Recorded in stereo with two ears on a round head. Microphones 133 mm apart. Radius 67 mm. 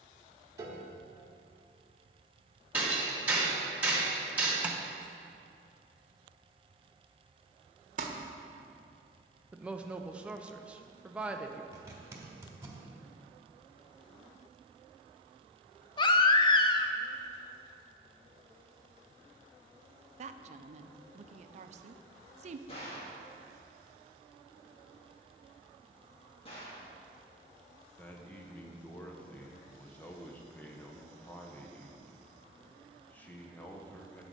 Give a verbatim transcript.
But most noble sorceress, provided you. That gentleman, looking at Darcy, seemed... That evening, Dorothy was always paid a Friday evening. She held her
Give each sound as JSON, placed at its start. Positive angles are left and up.
{"t": 0.6, "sound": "a piano", "side_deg": -20, "distance_m": 1.4}
{"t": 2.7, "sound": "hammering", "side_deg": -10, "distance_m": 2.5}
{"t": 4.6, "sound": "tapping", "side_deg": -10, "distance_m": 0.6}
{"t": 8.0, "sound": "crumpling", "side_deg": -50, "distance_m": 1.2}
{"t": 9.5, "sound": "a woman speaking", "side_deg": -10, "distance_m": 0.6}
{"t": 11.7, "sound": "a zipper", "side_deg": -20, "distance_m": 1.9}
{"t": 16.0, "sound": "a baby crying", "side_deg": 30, "distance_m": 0.6}
{"t": 20.2, "sound": "a woman speaking", "side_deg": -45, "distance_m": 0.6}
{"t": 22.7, "sound": "a gunshot", "side_deg": 35, "distance_m": 2.0}
{"t": 28.0, "sound": "a man speaking", "side_deg": 10, "distance_m": 1.1}